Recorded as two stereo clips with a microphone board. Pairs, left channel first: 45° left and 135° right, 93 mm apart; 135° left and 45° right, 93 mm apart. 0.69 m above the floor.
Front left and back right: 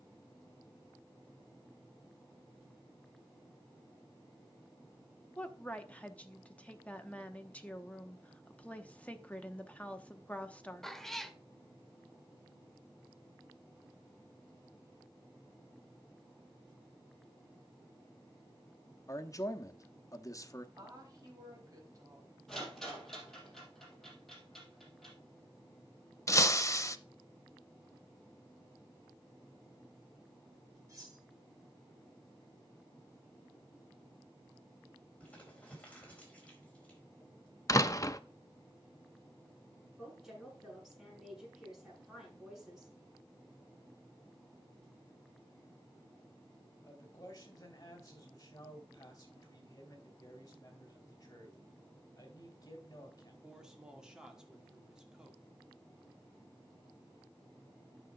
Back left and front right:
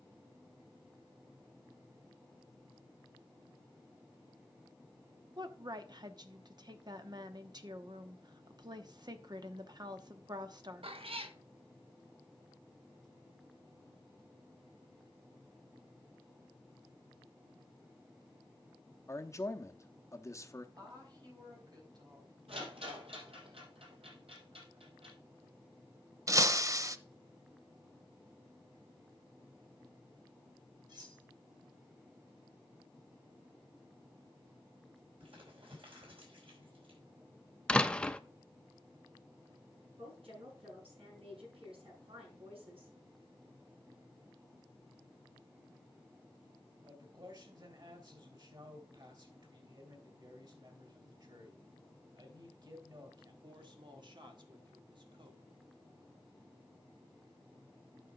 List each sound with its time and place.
5.4 s a woman speaking: 30° right, 1.0 m
10.8 s a cat meowing: 40° right, 0.8 m
19.1 s a man speaking: 90° left, 0.9 m
20.8 s a woman speaking: 85° right, 4 m
22.5 s a rattle: 40° right, 4 m
26.3 s breaking glass: straight ahead, 0.6 m
30.9 s cutlery clinking: 85° right, 3.5 m
35.2 s crumpling: 30° right, 4.5 m
37.7 s a door slam: 65° left, 0.6 m
40.0 s a woman speaking: 50° right, 7 m
46.8 s a man speaking: 10° right, 3.5 m
53.4 s a man speaking: 55° right, 2.0 m